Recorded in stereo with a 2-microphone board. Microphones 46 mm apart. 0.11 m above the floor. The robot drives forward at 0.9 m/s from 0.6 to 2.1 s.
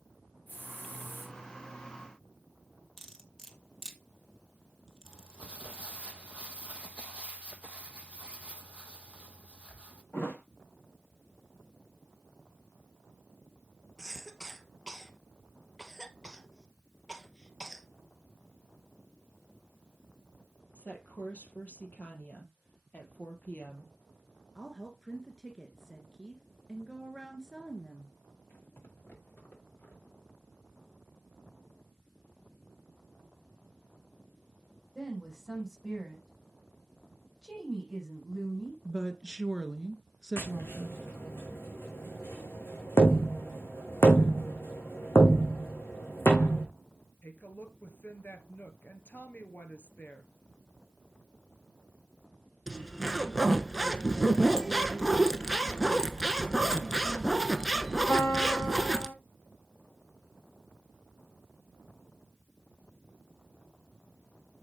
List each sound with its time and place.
0.5 s a hiss: 50° left (ahead or behind), 5 m; by 1.4 s 55° left (ahead or behind), 4.5 m
3.0 s cutlery clinking: 10° left (ahead or behind), 1.7 m
5.0 s crumpling: 30° right (ahead or behind), 1.0 m
10.1 s a thud: 65° left (ahead or behind), 5.5 m
14.0 s a cough: 5° left (ahead or behind), 2 m
20.8 s a woman speaking: 40° left (ahead or behind), 2.5 m
24.6 s a woman speaking: 10° left (ahead or behind), 1.2 m
28.5 s footsteps: 60° left (ahead or behind), 6.5 m; by 30.2 s 45° left (ahead or behind), 5.5 m
35.0 s a woman speaking: 5° left (ahead or behind), 4.5 m
38.9 s a woman speaking: 10° right (ahead or behind), 1.2 m
40.4 s tapping: 65° left (ahead or behind), 3.5 m
47.2 s a woman speaking: 45° left (ahead or behind), 1.6 m
52.7 s a zipper: 15° left (ahead or behind), 1.1 m
58.1 s a piano: 65° left (ahead or behind), 5.5 m